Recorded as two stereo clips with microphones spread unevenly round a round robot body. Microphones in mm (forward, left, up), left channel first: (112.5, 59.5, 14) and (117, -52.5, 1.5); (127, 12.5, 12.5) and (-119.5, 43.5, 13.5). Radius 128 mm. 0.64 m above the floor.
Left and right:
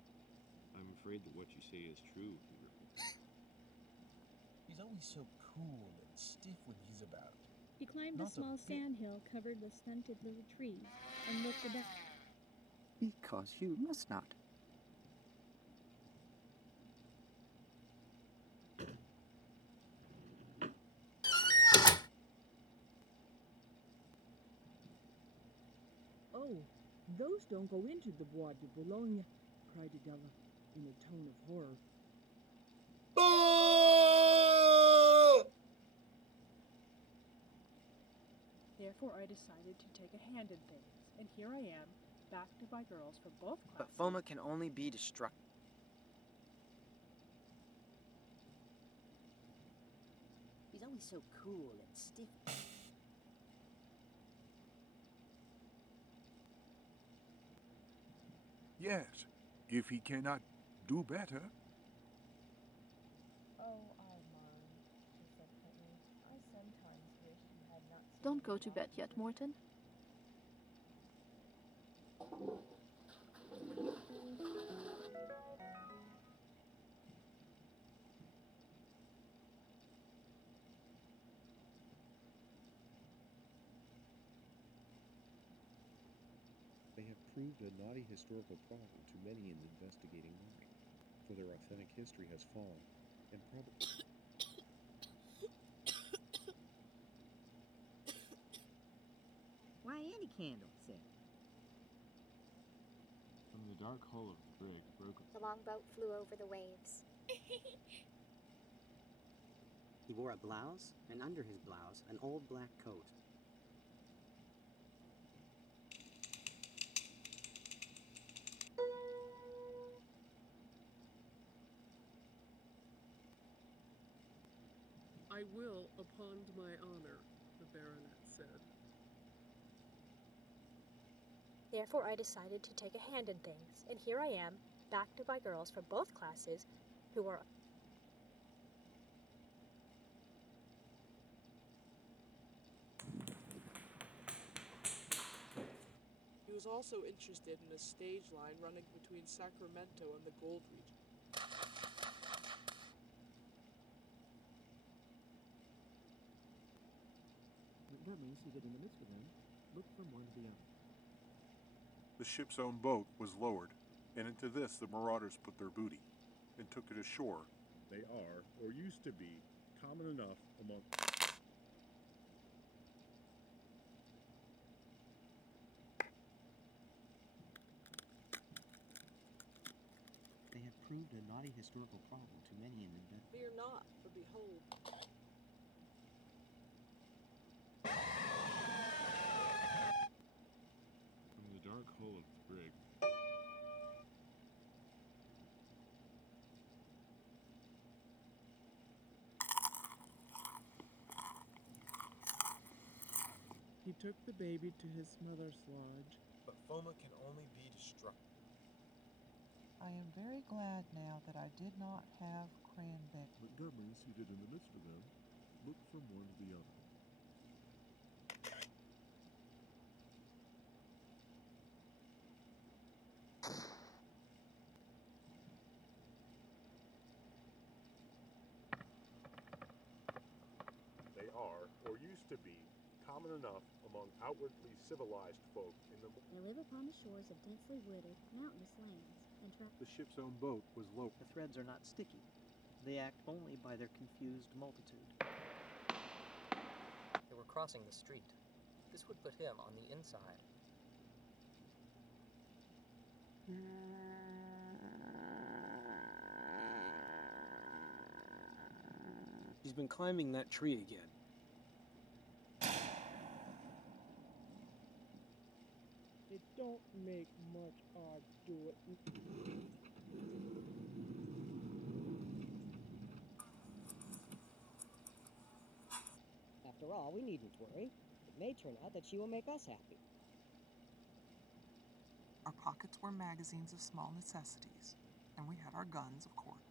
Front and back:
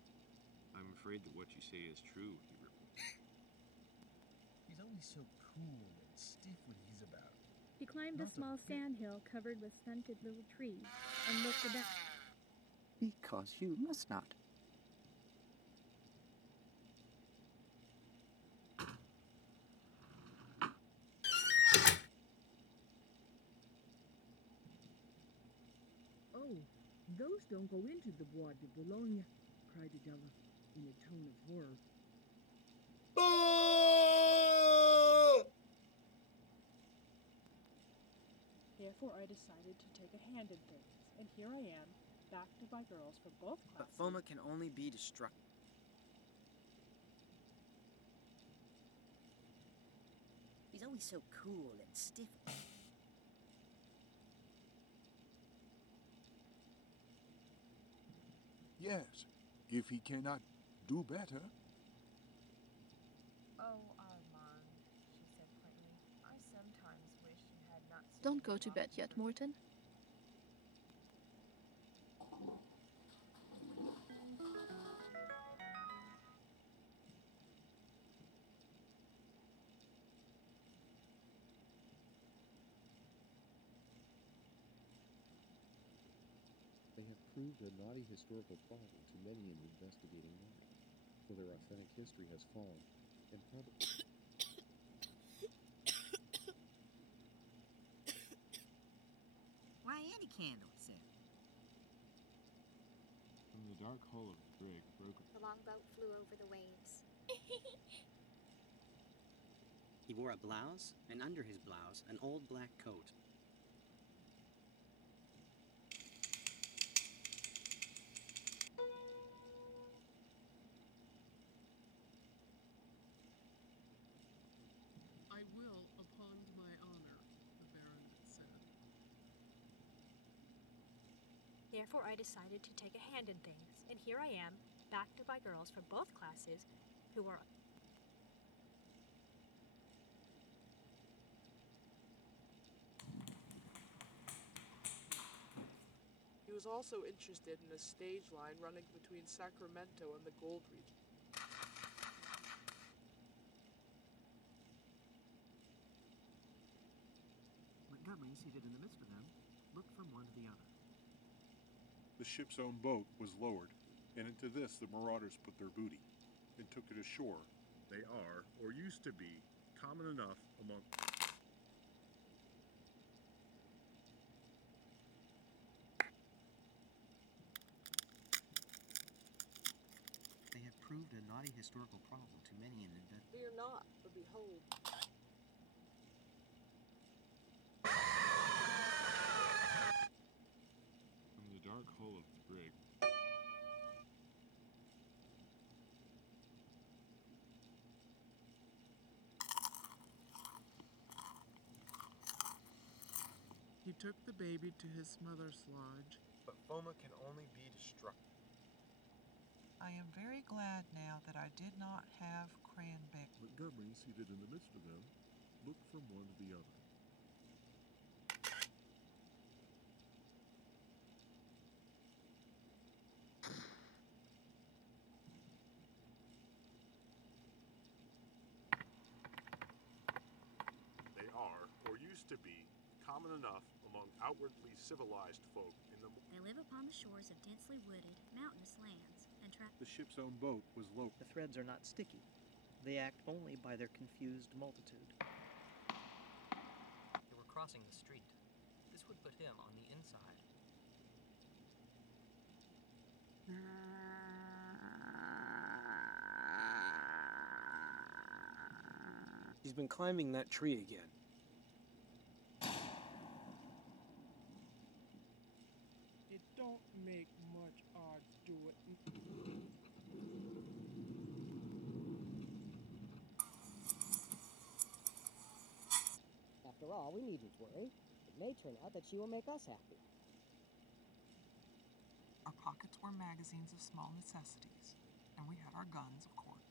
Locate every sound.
0.7 s a man speaking: 125° left
3.0 s a gasp: 40° left
4.7 s a man speaking: 60° right
7.8 s a woman speaking: 75° left
10.8 s a blender: 145° left
13.0 s a man speaking: 115° right
18.8 s a drawer: 145° right
21.2 s a door slam: 40° left
26.3 s a woman speaking: 65° right
33.2 s a scream: 70° right
38.8 s a woman speaking: 55° left
43.8 s a man speaking: 10° left
50.7 s a man speaking: 145° left
52.5 s a snare drum: 75° right
58.8 s a man speaking: 55° right
63.6 s a woman speaking: 155° left
68.2 s a woman speaking: 170° left
72.2 s a toilet flushing: 10° right
74.1 s a ringtone: 170° right
86.9 s a man speaking: 80° right
93.8 s a cough: 130° right
99.8 s a man speaking: 175° right
103.5 s a man speaking: 55° left
105.3 s a woman speaking: 20° left
107.3 s a giggle: 115° right
110.1 s a man speaking: 145° right
115.9 s typing on a keyboard: 120° left
118.8 s a piano: 30° right
125.3 s a woman speaking: 15° right
131.7 s a woman speaking: 35° right
143.0 s running footsteps: 20° right; by 146.0 s 10° left
146.5 s a woman speaking: 100° right
151.3 s a whoosh: 40° right
157.9 s a man speaking: 155° right
162.2 s a man speaking: 25° left
167.9 s a man speaking: 130° left
170.9 s a pop: straight ahead
176.0 s a clap: 125° left
177.6 s a crack: 175° left
180.5 s a man speaking: 140° right
183.3 s a woman speaking: 115° right
184.7 s a camera shutter: 160° left
187.8 s a scream: 130° left
191.4 s a man speaking: 125° right
193.0 s a piano: 125° left
199.4 s chewing: 20° left
203.8 s a woman speaking: 145° right
206.5 s a man speaking: 80° left
209.8 s a woman speaking: 160° right
213.4 s a man speaking: 115° left
218.3 s a camera shutter: 145° left
223.4 s an explosion: 35° left
228.7 s typing on a keyboard: 175° right
231.2 s a man speaking: 170° left
236.3 s a woman speaking: 165° left
239.8 s a man speaking: 155° left
241.2 s a man speaking: 140° left
245.2 s footsteps: 5° right
247.3 s a man speaking: 35° right
253.5 s frying: 150° right
259.6 s a man speaking: 110° left
262.6 s a gunshot: 75° right
266.3 s a woman speaking: 155° left
269.1 s a sliding door: 75° right
273.4 s scissors: 175° left
276.6 s a man speaking: 65° left
282.4 s a woman speaking: 25° right